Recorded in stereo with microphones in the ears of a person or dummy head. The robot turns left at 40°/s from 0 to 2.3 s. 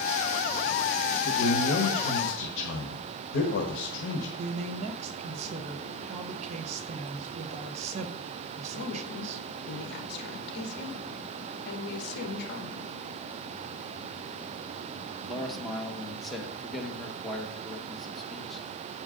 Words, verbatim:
But when the owner turns to China, there are the strange. We may next consider how the case stands with our simple assumptions in the abstract is human, and we assume China. Laura smiled and said, forgetting her required correctness of speech,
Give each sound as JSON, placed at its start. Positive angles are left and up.
{"t": 1.2, "sound": "a man speaking", "azimuth_deg": 115, "distance_m": 1.3}
{"t": 4.4, "sound": "a man speaking", "side_deg": -35, "distance_m": 0.9}
{"t": 8.7, "sound": "a woman speaking", "side_deg": 60, "distance_m": 1.7}
{"t": 15.3, "sound": "a man speaking", "side_deg": 0, "distance_m": 1.0}